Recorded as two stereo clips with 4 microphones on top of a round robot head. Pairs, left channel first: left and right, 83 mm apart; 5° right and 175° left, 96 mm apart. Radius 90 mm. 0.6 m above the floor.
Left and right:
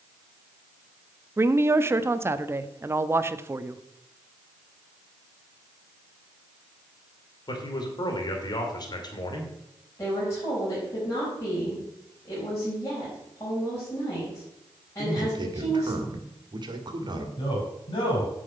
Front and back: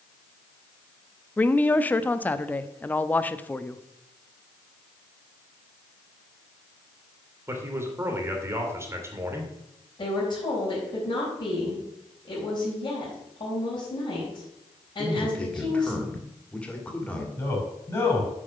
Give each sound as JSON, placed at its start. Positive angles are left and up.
{"t": 1.4, "sound": "a woman speaking", "azimuth_deg": -60, "distance_m": 0.7}
{"t": 7.5, "sound": "a man speaking", "azimuth_deg": 115, "distance_m": 2.5}
{"t": 10.0, "sound": "a woman speaking", "azimuth_deg": 35, "distance_m": 5.0}
{"t": 15.0, "sound": "a man speaking", "azimuth_deg": -80, "distance_m": 1.9}
{"t": 17.4, "sound": "a man speaking", "azimuth_deg": 60, "distance_m": 6.0}